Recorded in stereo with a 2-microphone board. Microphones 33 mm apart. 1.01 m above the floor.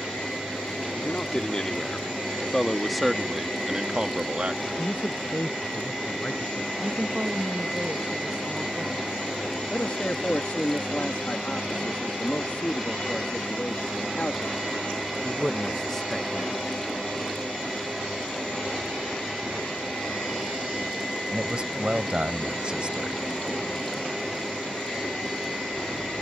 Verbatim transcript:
You're not getting anywhere. Othello was certainly an incomparable actor. You should pay for the You can follow me on the road to the small place. Let us therefore assume this last hypothesis is the most suitable for our situation in calculus. You wouldn't have suspected it. And it was well done, sister.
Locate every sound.
0.9 s a man speaking: 25° left (ahead or behind); by 4.8 s 50° right (ahead or behind)
4.8 s a man speaking: 85° left
6.8 s a woman speaking: 40° right (ahead or behind)
9.7 s a man speaking: 50° left (ahead or behind)
15.2 s a man speaking: 10° left (ahead or behind)
21.3 s a man speaking: 25° right (ahead or behind)